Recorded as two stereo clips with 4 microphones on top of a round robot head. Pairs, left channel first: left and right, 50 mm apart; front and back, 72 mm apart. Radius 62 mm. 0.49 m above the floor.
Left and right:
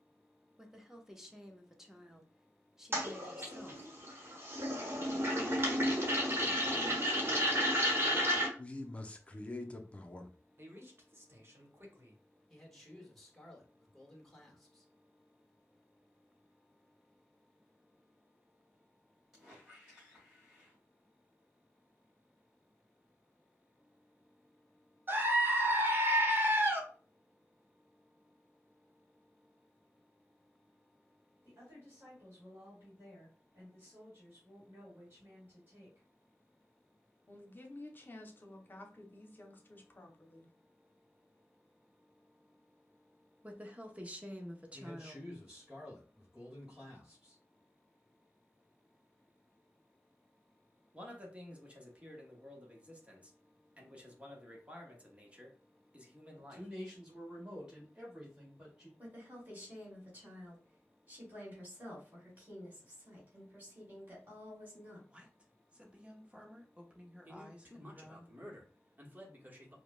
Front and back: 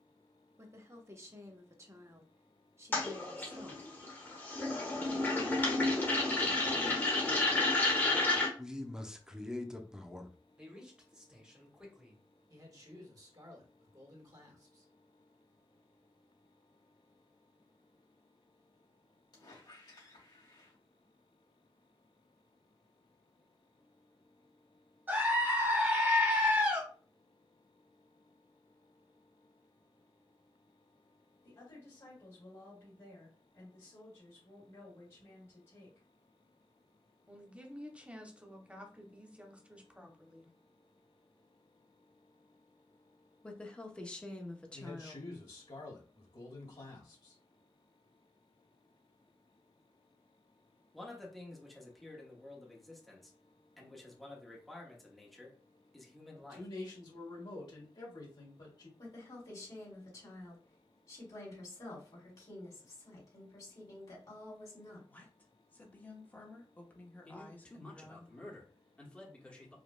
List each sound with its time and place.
0.6 s a woman speaking: 165° right, 0.9 m
2.9 s a toilet flushing: 60° right, 1.2 m
8.6 s a man speaking: 110° left, 0.7 m
10.6 s a man speaking: 105° right, 1.2 m
12.5 s a man speaking: 175° left, 1.5 m
19.3 s a squeak: 5° right, 2.5 m
25.1 s a scream: 120° right, 1.4 m
31.4 s a woman speaking: 40° right, 1.8 m
37.3 s a woman speaking: 110° left, 0.9 m
43.4 s a woman speaking: 65° right, 0.7 m
44.7 s a man speaking: 15° right, 1.9 m
50.9 s a man speaking: 90° right, 1.1 m
56.4 s a man speaking: 15° right, 1.6 m
59.0 s a woman speaking: 35° right, 2 m
65.1 s a woman speaking: 45° right, 1.0 m
67.2 s a man speaking: 65° right, 1.2 m